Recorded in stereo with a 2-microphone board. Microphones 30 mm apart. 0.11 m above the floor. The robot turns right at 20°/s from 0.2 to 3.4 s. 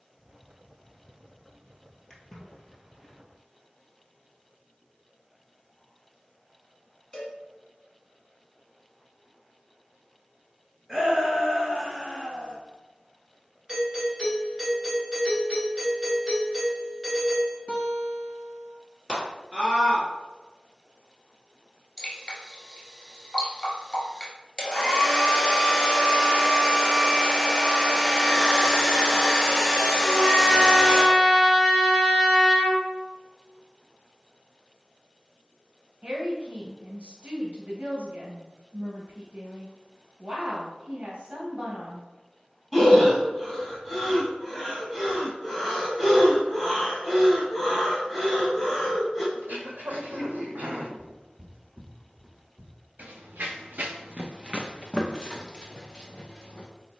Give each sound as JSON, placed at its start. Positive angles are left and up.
{"t": 2.1, "sound": "a splash", "side_deg": 25, "distance_m": 0.8}
{"t": 7.1, "sound": "a cowbell", "side_deg": 25, "distance_m": 1.2}
{"t": 10.9, "sound": "a shout", "side_deg": -5, "distance_m": 1.8}
{"t": 13.7, "sound": "a doorbell", "side_deg": -15, "distance_m": 1.8}
{"t": 17.7, "sound": "a guitar", "side_deg": 40, "distance_m": 1.6}
{"t": 19.1, "sound": "a scream", "side_deg": -5, "distance_m": 1.9}
{"t": 22.0, "sound": "dripping", "side_deg": 20, "distance_m": 1.0}
{"t": 24.6, "sound": "a hair dryer", "side_deg": 20, "distance_m": 0.9}
{"t": 30.0, "sound": "a trumpet", "side_deg": 10, "distance_m": 1.4}
{"t": 36.0, "sound": "a woman speaking", "side_deg": -35, "distance_m": 1.6}
{"t": 42.7, "sound": "breathing", "side_deg": 5, "distance_m": 1.4}
{"t": 49.4, "sound": "throat clearing", "side_deg": -70, "distance_m": 1.0}
{"t": 51.0, "sound": "footsteps", "side_deg": -60, "distance_m": 0.7}
{"t": 53.0, "sound": "running footsteps", "side_deg": -90, "distance_m": 0.9}